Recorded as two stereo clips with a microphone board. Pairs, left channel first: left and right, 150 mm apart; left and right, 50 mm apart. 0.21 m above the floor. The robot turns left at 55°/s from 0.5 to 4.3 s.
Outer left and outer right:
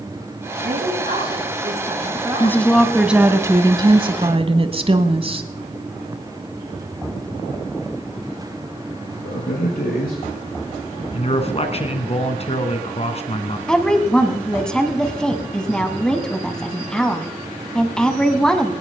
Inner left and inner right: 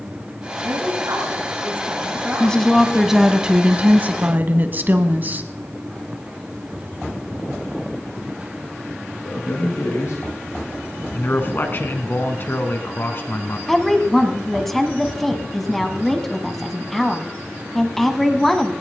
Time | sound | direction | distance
0.6 | a woman speaking | 75° right | 8.5 m
2.4 | a woman speaking | 25° left | 1.3 m
9.2 | a man speaking | 75° left (ahead or behind) | 5 m
11.1 | a man speaking | 45° left (ahead or behind) | 1.9 m
13.7 | a woman speaking | 5° left (ahead or behind) | 1.7 m